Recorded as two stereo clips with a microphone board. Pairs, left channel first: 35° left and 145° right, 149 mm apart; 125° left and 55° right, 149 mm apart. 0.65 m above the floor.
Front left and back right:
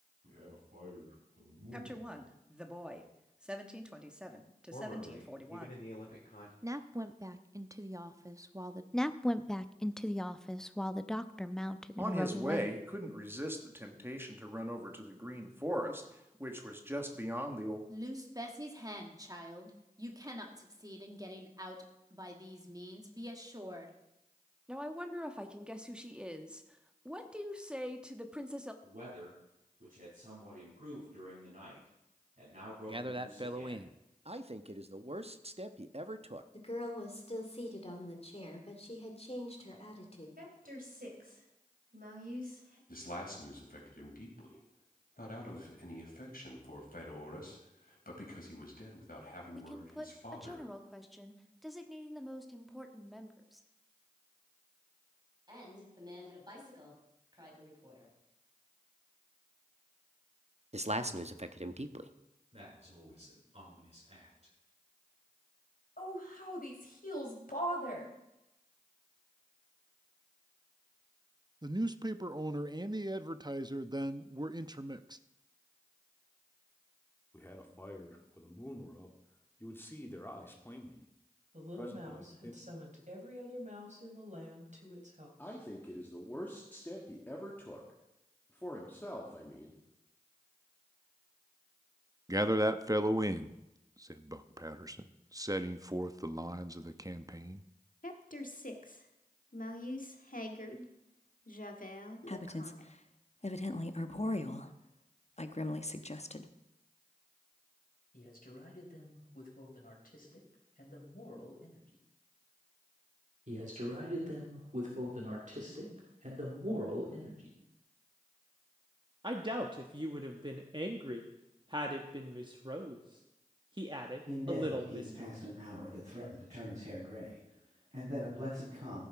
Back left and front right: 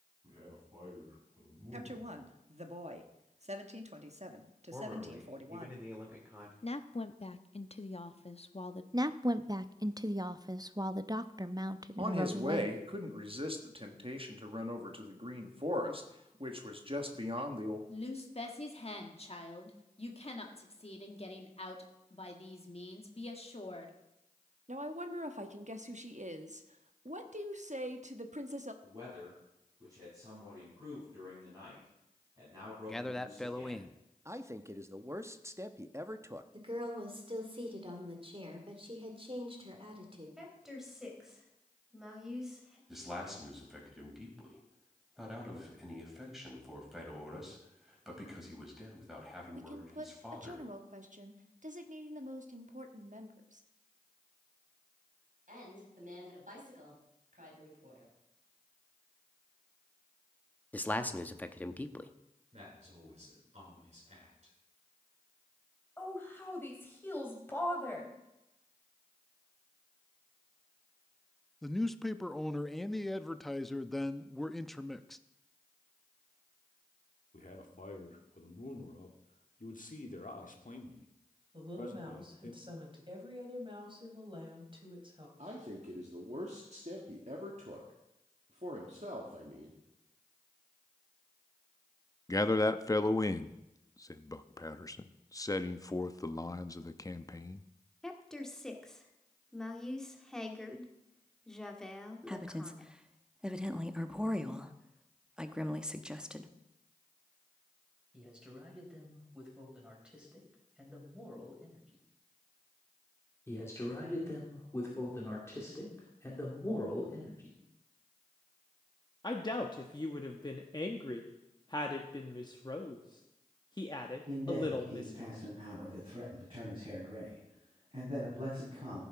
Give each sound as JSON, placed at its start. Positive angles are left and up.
{"t": 0.2, "sound": "a man speaking", "azimuth_deg": -115, "distance_m": 6.5}
{"t": 1.7, "sound": "a woman speaking", "azimuth_deg": -65, "distance_m": 1.3}
{"t": 4.7, "sound": "a man speaking", "azimuth_deg": 20, "distance_m": 1.9}
{"t": 6.6, "sound": "a woman speaking", "azimuth_deg": 155, "distance_m": 0.7}
{"t": 8.9, "sound": "a woman speaking", "azimuth_deg": -45, "distance_m": 0.5}
{"t": 12.0, "sound": "a man speaking", "azimuth_deg": -80, "distance_m": 1.4}
{"t": 17.9, "sound": "a woman speaking", "azimuth_deg": 155, "distance_m": 1.6}
{"t": 24.7, "sound": "a woman speaking", "azimuth_deg": -65, "distance_m": 0.9}
{"t": 28.8, "sound": "a man speaking", "azimuth_deg": -120, "distance_m": 7.0}
{"t": 32.9, "sound": "a man speaking", "azimuth_deg": -150, "distance_m": 0.6}
{"t": 34.2, "sound": "a man speaking", "azimuth_deg": -120, "distance_m": 0.7}
{"t": 36.5, "sound": "a woman speaking", "azimuth_deg": -5, "distance_m": 2.0}
{"t": 40.4, "sound": "a woman speaking", "azimuth_deg": -145, "distance_m": 3.5}
{"t": 42.9, "sound": "a man speaking", "azimuth_deg": 30, "distance_m": 4.0}
{"t": 49.5, "sound": "a woman speaking", "azimuth_deg": -55, "distance_m": 1.2}
{"t": 55.5, "sound": "a woman speaking", "azimuth_deg": -85, "distance_m": 5.0}
{"t": 60.7, "sound": "a man speaking", "azimuth_deg": -160, "distance_m": 0.8}
{"t": 62.5, "sound": "a man speaking", "azimuth_deg": -100, "distance_m": 8.0}
{"t": 66.0, "sound": "a woman speaking", "azimuth_deg": 50, "distance_m": 3.5}
{"t": 71.6, "sound": "a man speaking", "azimuth_deg": -150, "distance_m": 0.5}
{"t": 77.3, "sound": "a man speaking", "azimuth_deg": 110, "distance_m": 1.6}
{"t": 81.5, "sound": "a woman speaking", "azimuth_deg": -110, "distance_m": 3.5}
{"t": 85.4, "sound": "a man speaking", "azimuth_deg": -40, "distance_m": 1.6}
{"t": 92.3, "sound": "a man speaking", "azimuth_deg": 170, "distance_m": 0.6}
{"t": 98.0, "sound": "a woman speaking", "azimuth_deg": 35, "distance_m": 1.6}
{"t": 102.3, "sound": "a woman speaking", "azimuth_deg": 25, "distance_m": 0.9}
{"t": 108.1, "sound": "a man speaking", "azimuth_deg": 25, "distance_m": 4.0}
{"t": 113.5, "sound": "a man speaking", "azimuth_deg": -165, "distance_m": 2.5}
{"t": 119.2, "sound": "a woman speaking", "azimuth_deg": 175, "distance_m": 0.9}
{"t": 124.3, "sound": "a man speaking", "azimuth_deg": -110, "distance_m": 6.0}